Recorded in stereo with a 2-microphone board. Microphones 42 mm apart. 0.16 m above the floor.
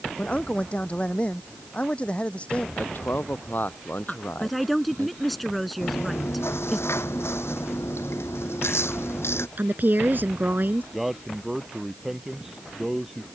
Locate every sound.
0.2 s a man speaking: 25° left (ahead or behind)
2.8 s a man speaking: 50° left (ahead or behind)
4.1 s a woman speaking: centre (ahead or behind)
5.8 s chewing: 75° left (ahead or behind)
9.6 s a woman speaking: 50° right (ahead or behind)
10.9 s a man speaking: 5° right (ahead or behind)